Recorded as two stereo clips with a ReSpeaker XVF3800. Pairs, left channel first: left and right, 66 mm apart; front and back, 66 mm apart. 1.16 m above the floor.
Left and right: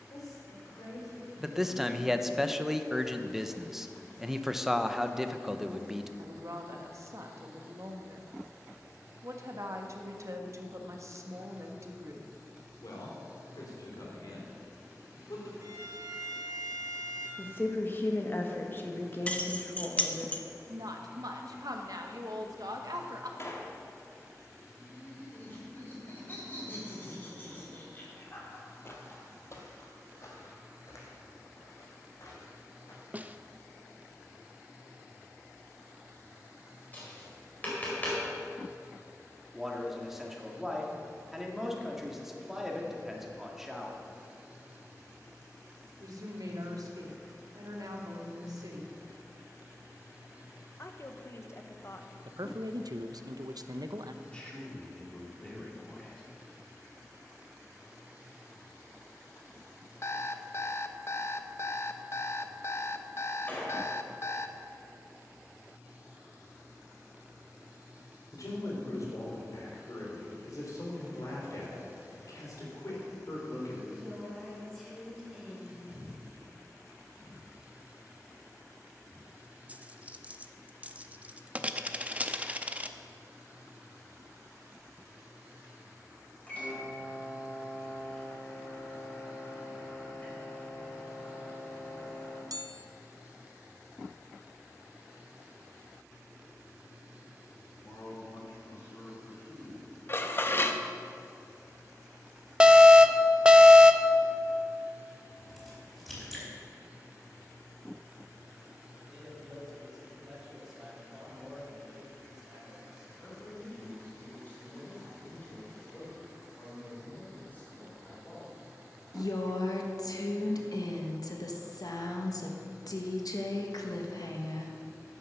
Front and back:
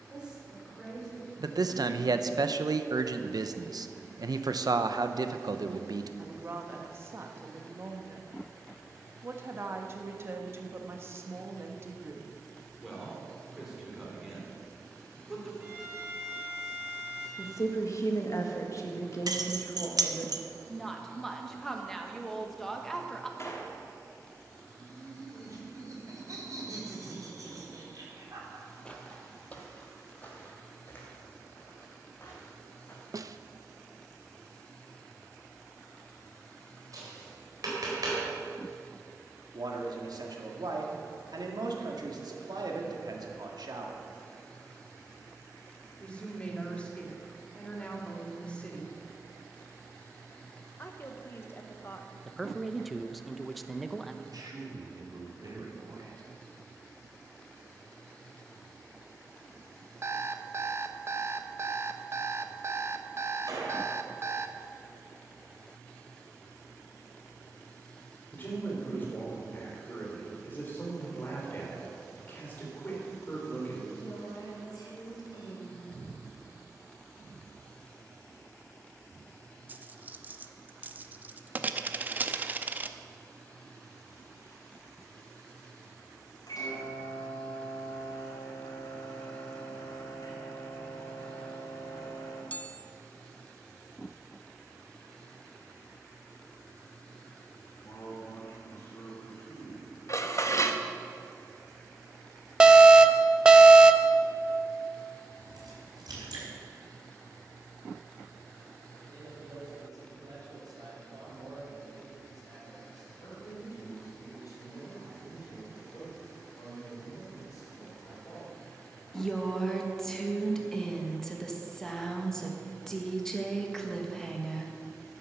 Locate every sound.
0.1 s a woman speaking: 105° left, 4.5 m; by 2.4 s 60° left, 4.5 m
1.4 s a man speaking: 175° right, 0.8 m
6.2 s a woman speaking: 125° right, 1.3 m
12.8 s a man speaking: 95° left, 3.5 m
15.6 s a violin: 115° right, 5 m
17.4 s a woman speaking: 35° left, 1.6 m
19.3 s keys jangling: 160° left, 0.9 m
20.7 s a woman speaking: 85° right, 1.5 m
23.4 s a gunshot: 45° left, 1.7 m
24.8 s laughter: 145° left, 4 m
28.9 s footsteps: 65° left, 1.5 m; by 33.0 s 55° left, 4.5 m
33.1 s a snare drum: 150° right, 0.5 m
36.9 s tapping: 155° left, 4 m
39.5 s a man speaking: 175° right, 1.9 m
46.0 s a woman speaking: 75° right, 2 m
50.8 s a woman speaking: 50° left, 1.2 m
52.2 s a man speaking: 90° right, 0.7 m
54.2 s a man speaking: 165° left, 3 m
60.0 s an alarm clock: 135° left, 0.6 m
63.5 s a gunshot: 155° left, 3 m
68.3 s a man speaking: 60° left, 4 m
73.9 s a woman speaking: 5° left, 5 m
75.9 s breathing: 135° left, 5.5 m
79.7 s a dropped coin: 135° right, 0.6 m
86.5 s a microwave: 25° left, 5 m
92.5 s a chime: 70° right, 0.6 m
97.8 s a man speaking: 50° left, 5 m
100.1 s dishes clattering: 35° left, 0.8 m
102.6 s an alarm: 135° right, 0.5 m
105.3 s a crack: straight behind, 5 m
109.1 s a man speaking: 175° right, 4 m
113.1 s a man speaking: 30° left, 4 m
119.1 s a woman speaking: 80° left, 1.4 m